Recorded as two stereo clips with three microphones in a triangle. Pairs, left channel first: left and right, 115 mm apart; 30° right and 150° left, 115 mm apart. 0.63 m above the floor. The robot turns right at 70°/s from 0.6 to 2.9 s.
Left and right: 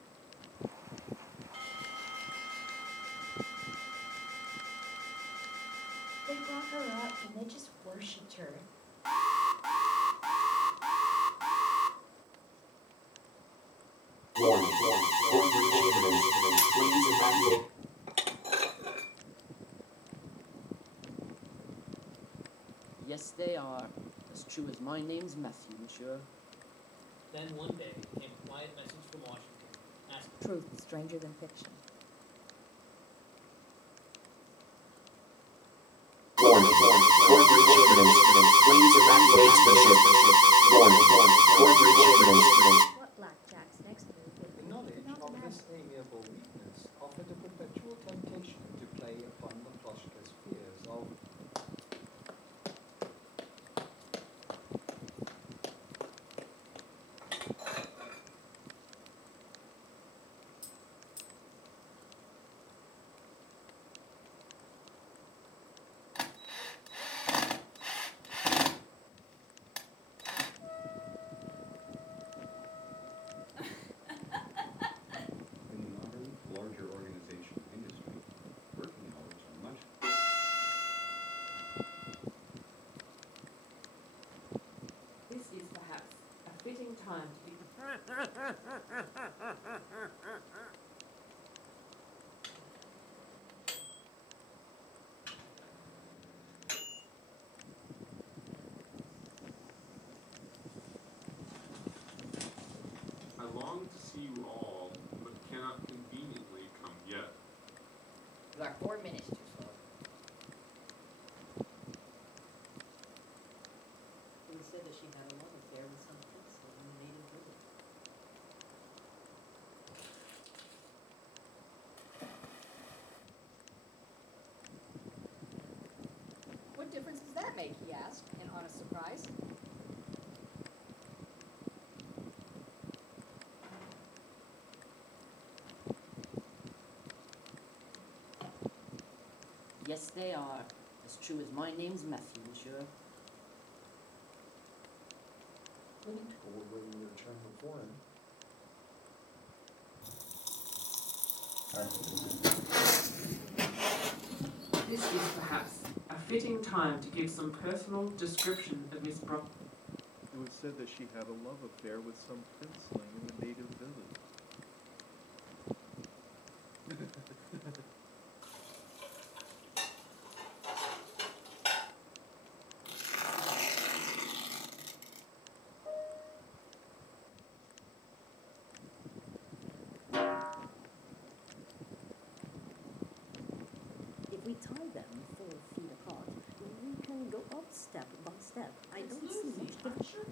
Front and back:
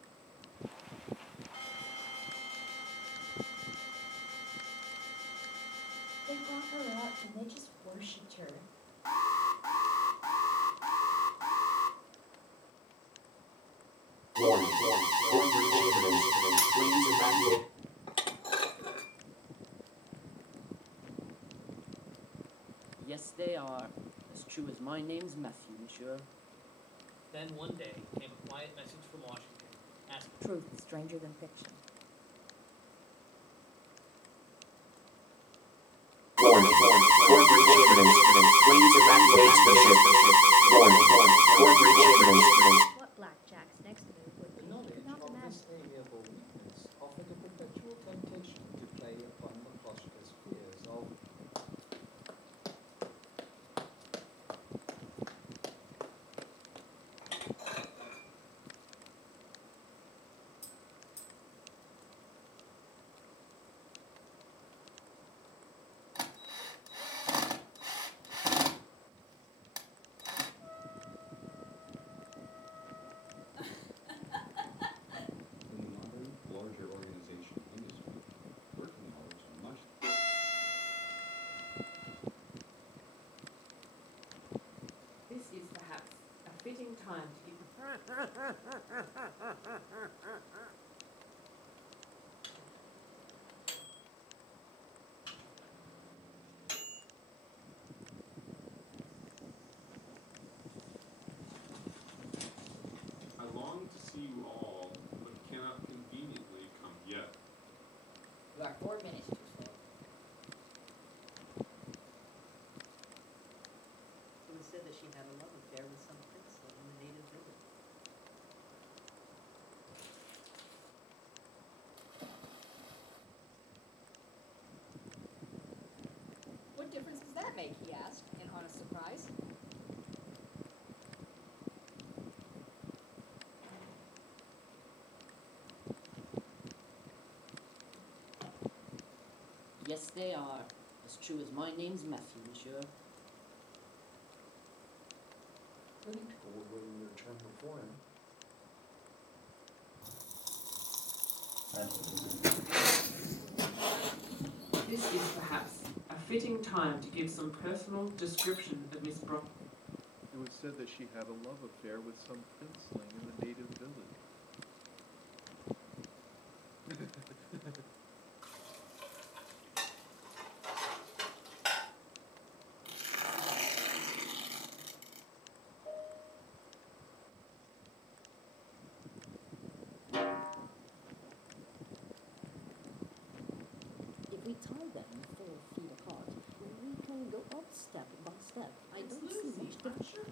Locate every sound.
1.5 s an alarm: 70° right, 5.5 m; by 7.2 s 25° left, 5.5 m
6.2 s a woman speaking: 5° right, 3 m
9.1 s an alarm: 5° right, 1.1 m
14.3 s an alarm: 105° left, 1.1 m
16.6 s a dropped coin: 95° left, 1.9 m
18.1 s dishes clattering: 70° right, 0.9 m
23.0 s a woman speaking: 100° left, 0.6 m
27.3 s a man speaking: 55° left, 2.5 m
30.4 s a woman speaking: 105° left, 0.6 m
36.4 s an alarm: 140° right, 0.7 m
43.0 s a woman speaking: 135° right, 0.8 m
44.6 s a man speaking: 15° left, 2.5 m
51.5 s running footsteps: straight ahead, 1.3 m; by 56.9 s 105° left, 2 m
57.2 s dishes clattering: 10° right, 2.5 m
60.6 s a bell: 5° right, 5.5 m
66.2 s a drill: 160° left, 1.2 m
70.6 s a trumpet: 45° left, 2.5 m
73.6 s a giggle: 15° left, 2 m
75.7 s a man speaking: 15° right, 3 m
80.0 s a violin: 25° left, 5 m
85.3 s a woman speaking: 40° left, 2.5 m
87.6 s laughter: straight behind, 0.6 m
92.4 s a microwave: 10° left, 2 m
95.3 s a microwave: 15° left, 4 m
99.1 s crumpling: straight ahead, 4.5 m
103.4 s a man speaking: 20° left, 5.5 m
108.5 s a man speaking: 5° left, 2 m
114.5 s a man speaking: 65° left, 1.9 m
119.9 s crumpling: 25° left, 2.5 m
122.0 s a splash: 150° left, 0.9 m
126.8 s a woman speaking: 40° right, 1.3 m
133.6 s a gunshot: straight ahead, 5.5 m
138.0 s a drawer: 120° left, 1.6 m
139.8 s a woman speaking: 140° left, 1.2 m
146.0 s a man speaking: 65° left, 2.5 m
150.0 s a pop: 95° left, 1.0 m
151.7 s footsteps: 135° left, 1.0 m; by 155.9 s 10° right, 2.5 m
154.9 s a woman speaking: 25° left, 5.5 m
158.4 s breaking glass: 20° left, 6 m
160.3 s a man speaking: 105° left, 0.5 m
166.9 s laughter: 130° right, 0.6 m
168.4 s dishes clattering: 65° left, 1.5 m
172.8 s tearing paper: 125° left, 1.2 m
175.8 s a piano: 30° right, 1.3 m
180.1 s a snare drum: 15° left, 4 m
184.3 s a man speaking: 150° left, 0.7 m
189.0 s a woman speaking: 35° left, 2.5 m